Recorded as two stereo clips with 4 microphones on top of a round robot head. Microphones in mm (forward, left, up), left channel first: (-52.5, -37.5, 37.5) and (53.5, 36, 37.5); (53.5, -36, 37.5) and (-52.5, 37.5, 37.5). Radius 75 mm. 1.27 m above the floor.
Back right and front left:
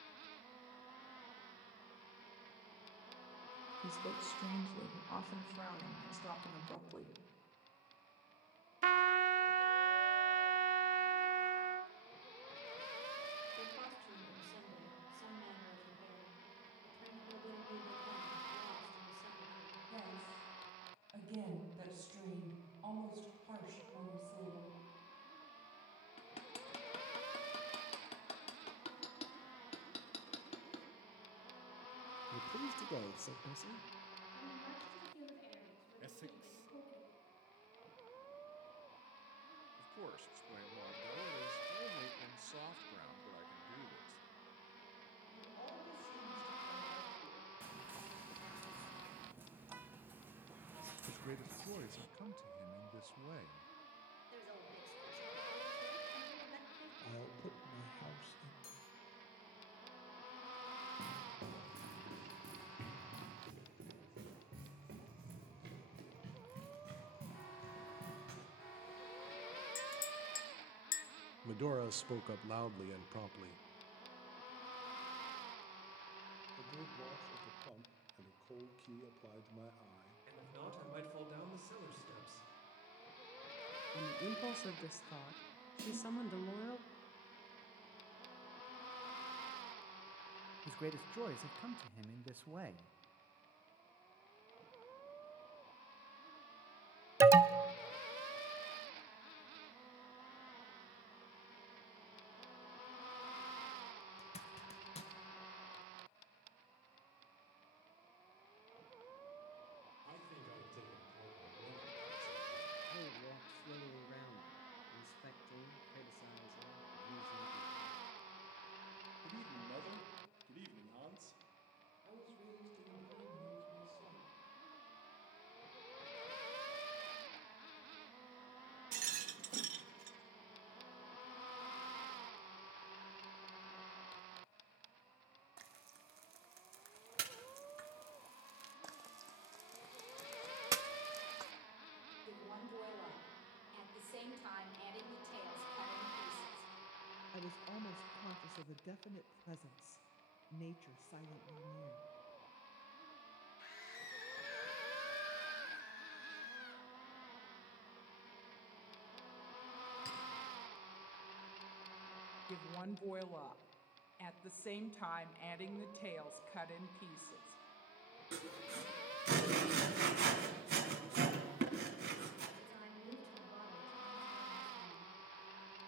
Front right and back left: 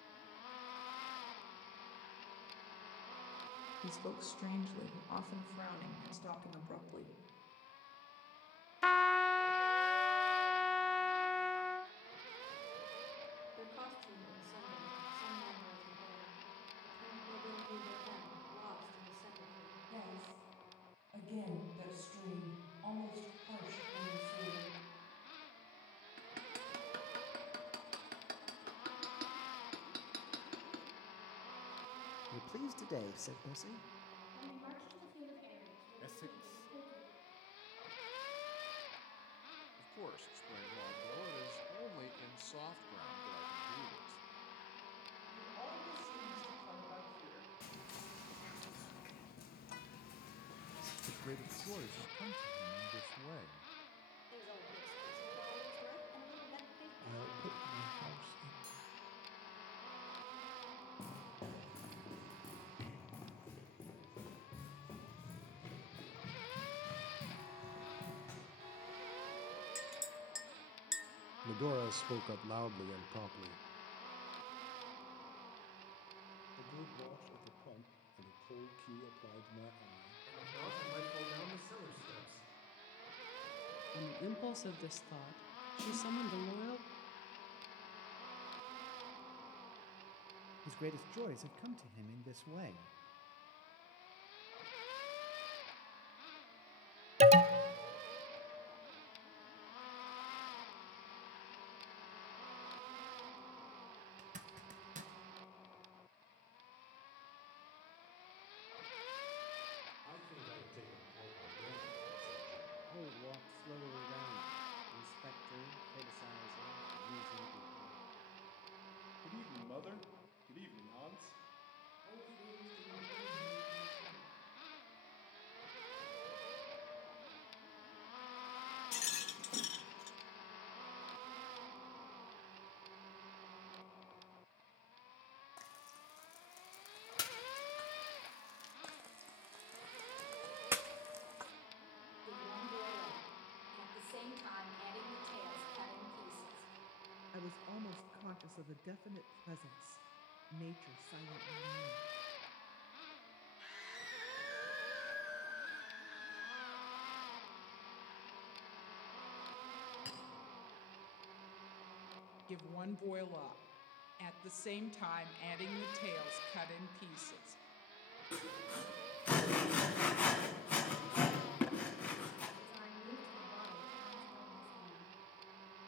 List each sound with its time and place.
3.8 s a woman speaking: 105° right, 1.5 m; by 7.2 s 65° right, 3 m
8.8 s a trumpet: 55° left, 0.8 m
13.6 s a woman speaking: 75° left, 4.5 m
19.9 s a woman speaking: 95° left, 9.5 m
26.2 s hammering: 170° left, 1.6 m
32.3 s a man speaking: 100° right, 0.9 m
34.3 s a woman speaking: 160° right, 10 m
36.0 s a man speaking: 25° left, 1.1 m
39.8 s a man speaking: 10° left, 0.9 m
45.3 s a woman speaking: 125° right, 8.5 m
47.6 s whispering: 40° right, 0.7 m
51.1 s a man speaking: 40° left, 0.7 m
54.3 s a woman speaking: 25° left, 3.5 m
57.0 s a man speaking: 175° left, 1.2 m
58.6 s a chime: 155° right, 5.5 m
61.0 s footsteps: 35° left, 6.5 m; by 68.3 s 40° left, 10.5 m
67.3 s a buzzer: 170° right, 4.5 m
69.8 s a clink: 130° right, 0.8 m
71.4 s a man speaking: 85° left, 0.5 m
76.6 s a man speaking: 55° right, 1.5 m
80.3 s a man speaking: 70° left, 4 m
83.9 s a woman speaking: 70° right, 1.0 m
85.8 s a snare drum: 50° left, 7 m
90.7 s a man speaking: 115° left, 0.7 m
97.2 s an alarm: 105° left, 0.6 m
104.2 s a zipper: 175° left, 1.4 m
110.0 s a man speaking: 65° left, 5 m
112.9 s a man speaking: 140° right, 0.7 m
119.2 s a man speaking: 65° left, 2.5 m
122.0 s a woman speaking: 85° left, 6 m
128.9 s a rattle: 5° left, 1.1 m
135.6 s frying: 30° left, 2.5 m
138.8 s frying: 85° left, 0.7 m
142.3 s a woman speaking: 90° left, 4.5 m
147.3 s a woman speaking: 175° left, 0.6 m
153.6 s a scream: 130° right, 4.5 m
160.1 s a clink: 135° right, 5.5 m
162.5 s a woman speaking: 65° right, 1.3 m
168.3 s sawing: 45° left, 3.5 m
172.6 s a woman speaking: 75° left, 7.5 m